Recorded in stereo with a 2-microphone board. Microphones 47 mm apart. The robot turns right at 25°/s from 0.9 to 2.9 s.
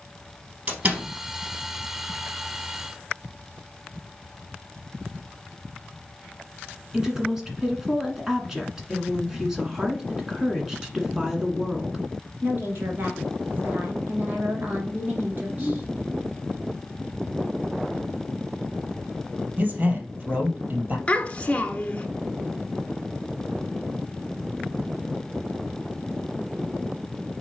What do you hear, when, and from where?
0.7 s a door slam: 40° right (ahead or behind), 2.5 m; by 1.0 s 35° right (ahead or behind), 2.5 m
6.9 s a woman speaking: 10° right (ahead or behind), 1.5 m
12.4 s a woman speaking: 45° right (ahead or behind), 2 m
15.6 s whispering: 25° right (ahead or behind), 2 m
19.6 s a man speaking: 35° right (ahead or behind), 2.5 m
21.1 s a child speaking: 30° left (ahead or behind), 0.9 m